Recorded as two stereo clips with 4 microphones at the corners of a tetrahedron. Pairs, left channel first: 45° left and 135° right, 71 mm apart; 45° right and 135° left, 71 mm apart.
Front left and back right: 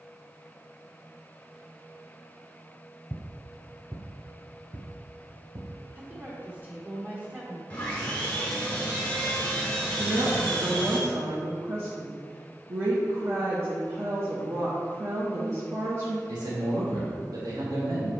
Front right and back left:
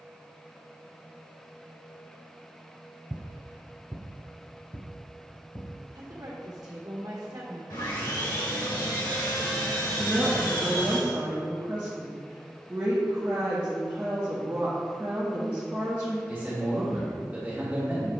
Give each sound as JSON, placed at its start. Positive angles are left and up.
{"t": 3.1, "sound": "footsteps", "azimuth_deg": 60, "distance_m": 1.0}
{"t": 6.0, "sound": "a woman speaking", "azimuth_deg": 165, "distance_m": 1.5}
{"t": 7.7, "sound": "sawing", "azimuth_deg": -25, "distance_m": 1.5}
{"t": 10.0, "sound": "a woman speaking", "azimuth_deg": -165, "distance_m": 1.1}
{"t": 16.3, "sound": "a man speaking", "azimuth_deg": -155, "distance_m": 2.0}